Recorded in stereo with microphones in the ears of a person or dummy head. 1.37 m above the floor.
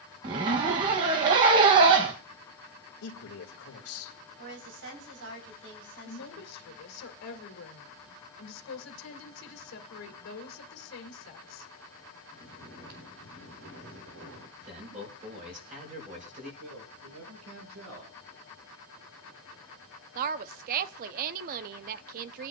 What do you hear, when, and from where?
0.2 s a zipper: 25° right (ahead or behind), 0.6 m
3.0 s a man speaking: 80° left, 1.9 m
4.4 s a woman speaking: 70° right (ahead or behind), 4 m
6.0 s a woman speaking: 85° left, 2 m
12.3 s snoring: 70° right (ahead or behind), 3.5 m
14.6 s a man speaking: 40° right (ahead or behind), 5 m
16.6 s a man speaking: 80° right, 5.5 m
20.1 s a woman speaking: 50° right (ahead or behind), 0.6 m